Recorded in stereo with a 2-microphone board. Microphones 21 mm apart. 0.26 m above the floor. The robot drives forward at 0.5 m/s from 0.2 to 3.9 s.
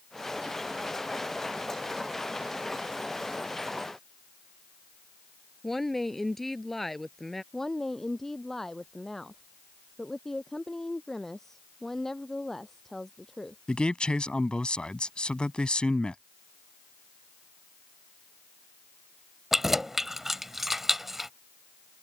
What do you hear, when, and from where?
5.6 s a woman speaking: 10° left (ahead or behind)
7.5 s a woman speaking: 15° left (ahead or behind)
13.7 s a man speaking: 50° left (ahead or behind)
19.5 s keys jangling: 15° right (ahead or behind)